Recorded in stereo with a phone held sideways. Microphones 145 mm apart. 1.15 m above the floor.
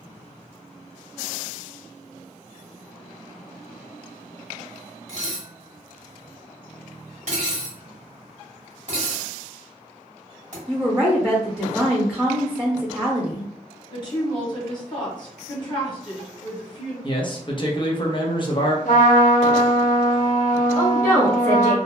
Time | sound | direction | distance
5.1 | dishes clattering | 55° right (ahead or behind) | 0.8 m
10.7 | a woman speaking | 5° right (ahead or behind) | 0.6 m
13.9 | a woman speaking | 30° left (ahead or behind) | 1.5 m
17.0 | a man speaking | 35° left (ahead or behind) | 0.7 m
18.9 | a trumpet | 65° left (ahead or behind) | 0.9 m
20.8 | a woman speaking | 10° left (ahead or behind) | 0.7 m